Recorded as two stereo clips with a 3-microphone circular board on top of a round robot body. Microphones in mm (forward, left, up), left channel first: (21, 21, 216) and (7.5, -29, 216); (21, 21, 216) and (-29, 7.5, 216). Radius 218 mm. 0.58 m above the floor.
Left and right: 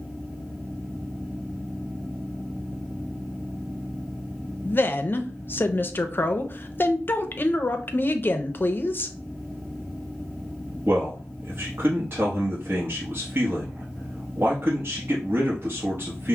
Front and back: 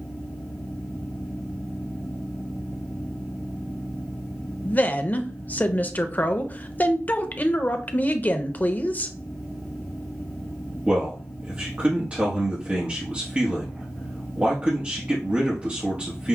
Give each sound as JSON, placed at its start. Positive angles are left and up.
{"t": 4.7, "sound": "a woman speaking", "azimuth_deg": 55, "distance_m": 0.8}
{"t": 10.9, "sound": "a man speaking", "azimuth_deg": -115, "distance_m": 1.2}